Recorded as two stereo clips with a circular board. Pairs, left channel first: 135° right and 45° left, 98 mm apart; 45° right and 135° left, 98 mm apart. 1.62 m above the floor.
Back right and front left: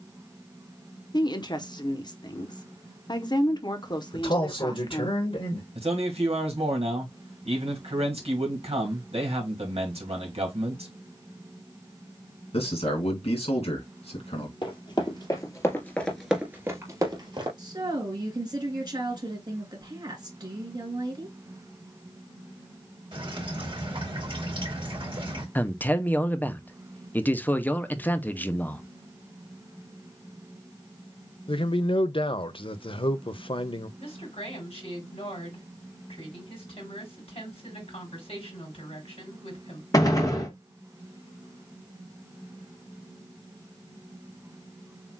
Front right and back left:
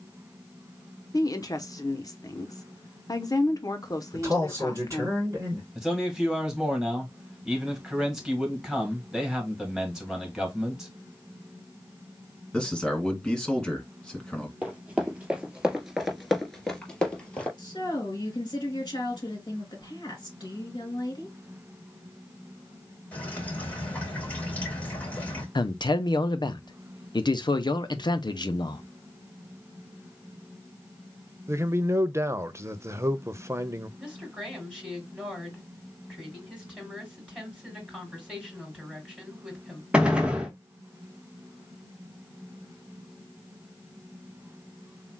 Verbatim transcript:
Being interested in these things, I examined more closely. The tall soldier turned and... It's only a few hours more now. Even if Kerensky wouldn't come, they haven't the men to run a government. This is our would-be soldier, said Colonel. So, you consider your childhood a thing of the past, do you, young lady? Um, tell me all about it. It is for your advantage, you know. There can be no doubt that the hope of finding... Mister Graham she ignored, treating his timorous attempts in a conversational direction with complete...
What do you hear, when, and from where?
1.1 s a woman speaking: 95° right, 0.9 m
4.1 s a man speaking: 170° right, 3.5 m
5.8 s a man speaking: 50° left, 1.8 m
12.5 s a man speaking: 130° right, 2 m
14.6 s running footsteps: 150° right, 2.5 m; by 17.5 s 30° left, 2.5 m
17.6 s a woman speaking: straight ahead, 2.5 m
23.1 s dripping: 25° left, 2.5 m
25.6 s a man speaking: 70° right, 0.6 m
31.5 s a man speaking: 165° right, 0.6 m
34.0 s a woman speaking: 145° right, 4 m
39.9 s a gunshot: 155° right, 1.0 m